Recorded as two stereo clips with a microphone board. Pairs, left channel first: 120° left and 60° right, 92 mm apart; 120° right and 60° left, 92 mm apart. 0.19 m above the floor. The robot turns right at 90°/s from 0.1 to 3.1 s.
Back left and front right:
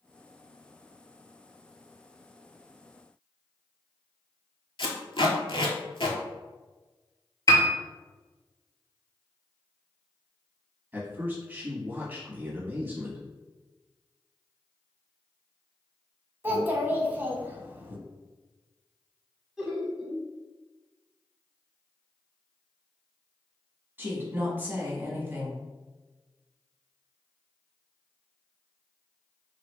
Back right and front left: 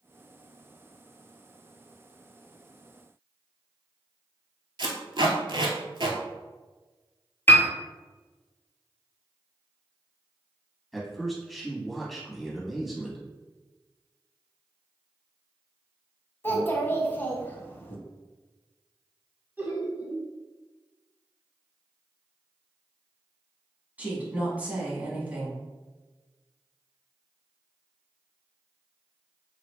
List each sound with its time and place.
4.8 s tape being pulled: 95° left, 0.7 m
7.5 s a piano: 175° left, 0.7 m
10.9 s a man speaking: 30° right, 1.1 m
16.4 s a child speaking: 95° right, 0.6 m
19.6 s laughter: 20° left, 1.1 m
24.0 s a woman speaking: 5° right, 1.2 m